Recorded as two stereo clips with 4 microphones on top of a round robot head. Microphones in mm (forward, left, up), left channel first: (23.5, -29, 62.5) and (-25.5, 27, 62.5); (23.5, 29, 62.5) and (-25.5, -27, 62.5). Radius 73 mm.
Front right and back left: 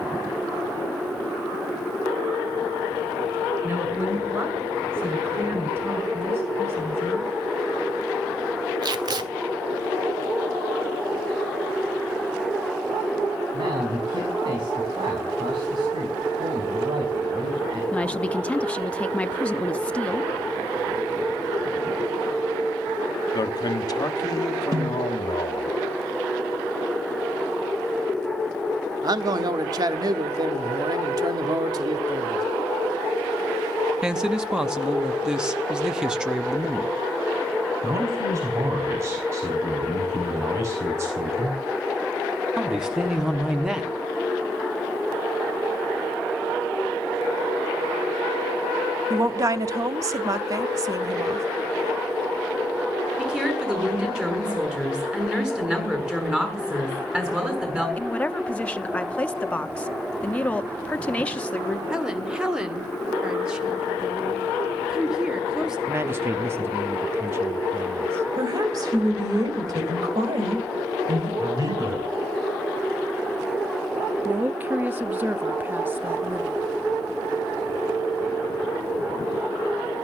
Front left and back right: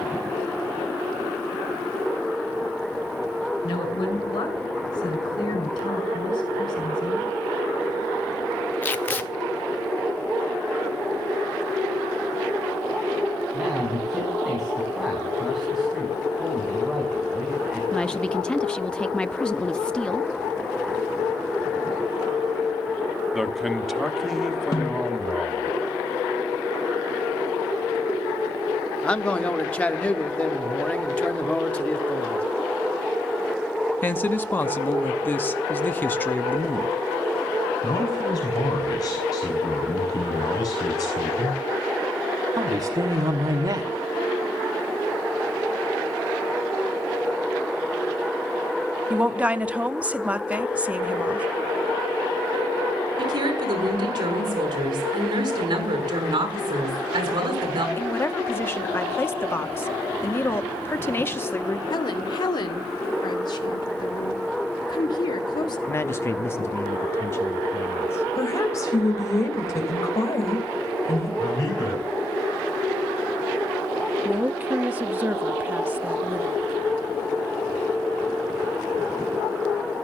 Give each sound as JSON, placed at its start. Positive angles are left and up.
{"t": 3.6, "sound": "a woman speaking", "azimuth_deg": 70, "distance_m": 6.0}
{"t": 8.8, "sound": "tape being pulled", "azimuth_deg": 110, "distance_m": 1.5}
{"t": 13.5, "sound": "a man speaking", "azimuth_deg": 140, "distance_m": 5.5}
{"t": 17.9, "sound": "a woman speaking", "azimuth_deg": -5, "distance_m": 0.6}
{"t": 23.3, "sound": "a man speaking", "azimuth_deg": -45, "distance_m": 1.3}
{"t": 24.7, "sound": "a snare drum", "azimuth_deg": 95, "distance_m": 7.5}
{"t": 29.0, "sound": "a man speaking", "azimuth_deg": 120, "distance_m": 1.4}
{"t": 34.0, "sound": "a man speaking", "azimuth_deg": 65, "distance_m": 1.0}
{"t": 37.8, "sound": "a man speaking", "azimuth_deg": 80, "distance_m": 5.5}
{"t": 42.6, "sound": "a man speaking", "azimuth_deg": -150, "distance_m": 1.3}
{"t": 49.1, "sound": "a woman speaking", "azimuth_deg": 160, "distance_m": 1.0}
{"t": 53.2, "sound": "a woman speaking", "azimuth_deg": -150, "distance_m": 7.0}
{"t": 58.0, "sound": "a woman speaking", "azimuth_deg": 10, "distance_m": 1.4}
{"t": 61.9, "sound": "a woman speaking", "azimuth_deg": 50, "distance_m": 2.5}
{"t": 65.9, "sound": "a man speaking", "azimuth_deg": 90, "distance_m": 0.8}
{"t": 68.4, "sound": "a woman speaking", "azimuth_deg": 95, "distance_m": 4.5}
{"t": 71.4, "sound": "a man speaking", "azimuth_deg": 90, "distance_m": 9.0}
{"t": 74.2, "sound": "a woman speaking", "azimuth_deg": 175, "distance_m": 1.0}